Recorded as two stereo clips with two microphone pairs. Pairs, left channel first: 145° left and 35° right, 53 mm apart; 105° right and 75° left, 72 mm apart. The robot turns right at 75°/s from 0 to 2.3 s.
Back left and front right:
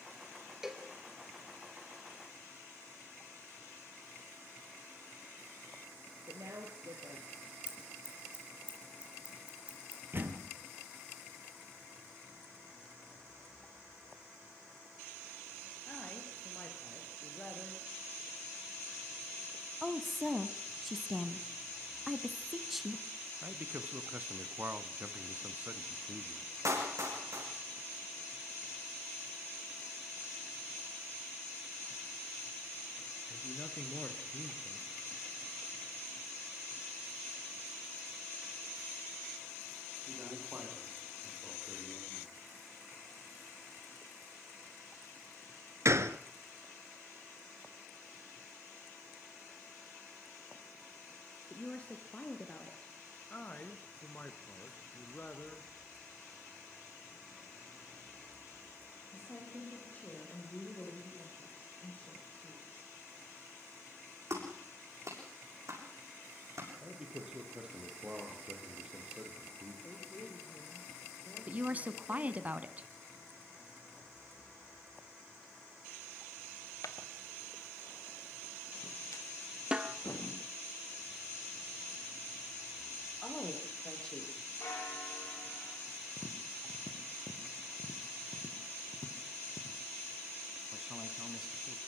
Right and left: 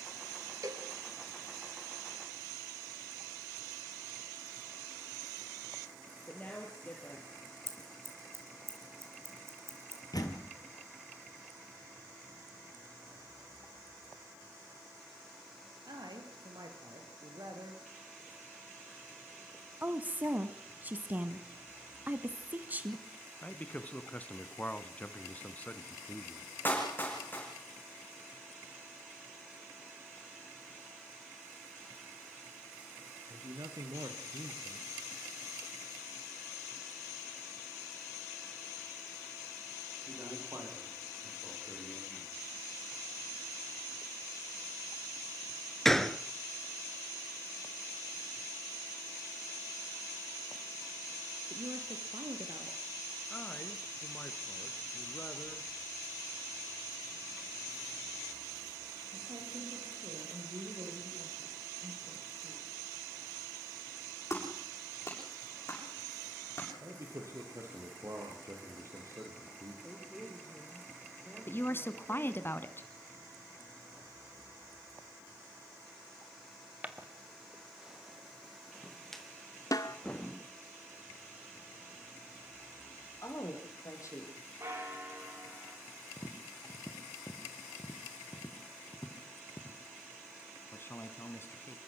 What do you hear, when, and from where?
0.6 s a cowbell: 45° left, 2.5 m; by 0.9 s 65° left, 2.5 m
6.3 s a woman speaking: 35° right, 4 m
7.7 s scissors: 30° left, 3.5 m
10.1 s a door slam: 80° right, 2.5 m
15.9 s a man speaking: 90° left, 4 m
19.8 s a woman speaking: 50° left, 1.0 m
23.4 s a man speaking: 55° right, 1.3 m
26.6 s a clap: 40° right, 7.5 m
33.3 s a man speaking: 85° left, 3 m
40.1 s a man speaking: 30° left, 9 m
45.9 s a gunshot: 20° right, 1.1 m
51.5 s a woman speaking: 90° left, 2.5 m
53.3 s a man speaking: 165° right, 2 m
59.1 s a woman speaking: 90° left, 10 m
64.3 s a clap: 55° right, 8.5 m
66.8 s a man speaking: 30° left, 5.5 m
69.8 s a woman speaking: 160° left, 8.5 m
71.5 s a woman speaking: 80° right, 1.2 m
76.8 s footsteps: 150° left, 2.5 m; by 80.4 s straight behind, 4 m
79.7 s a snare drum: 110° right, 1.1 m
83.2 s a woman speaking: 145° right, 5.5 m
84.6 s a bell: 120° left, 8 m
86.2 s tapping: 155° right, 4 m
90.7 s a man speaking: 120° right, 1.6 m